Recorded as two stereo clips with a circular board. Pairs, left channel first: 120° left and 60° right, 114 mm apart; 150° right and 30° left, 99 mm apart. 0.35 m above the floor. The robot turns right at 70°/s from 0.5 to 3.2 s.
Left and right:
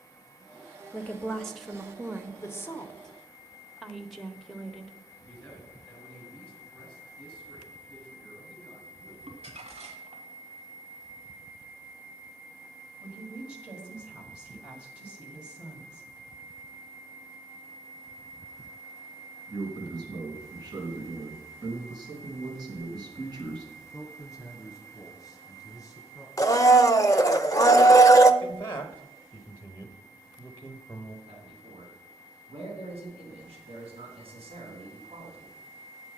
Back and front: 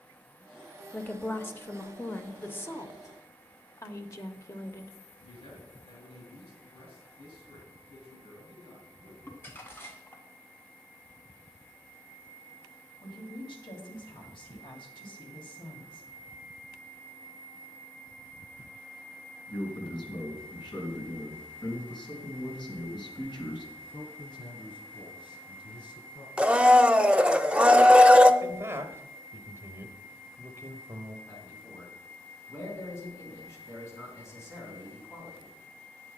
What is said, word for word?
like a blast from a horn. The salt, I ejaculated. When he reached Jesse's house, he asked to see his sons. He opened his mouth and shut it again, and with the sudden wincing of his features, felt Prince Andrew's pulse, and to his surprise. In fact, he continued, looking from uh, before, where there is an image, there is not necessarily equality.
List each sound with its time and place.
0.9 s a woman speaking: 160° left, 0.8 m; by 2.4 s 95° right, 0.8 m
2.4 s a woman speaking: 150° left, 0.9 m; by 5.0 s 155° right, 0.9 m
5.2 s a man speaking: 160° right, 5.5 m
9.3 s crumpling: 80° right, 1.8 m
13.0 s a woman speaking: 140° right, 2 m
19.5 s a man speaking: 115° right, 3 m
23.8 s a man speaking: straight behind, 3 m
26.4 s a blender: 100° left, 0.5 m
28.4 s a man speaking: 70° left, 0.9 m
31.3 s a man speaking: 90° right, 3 m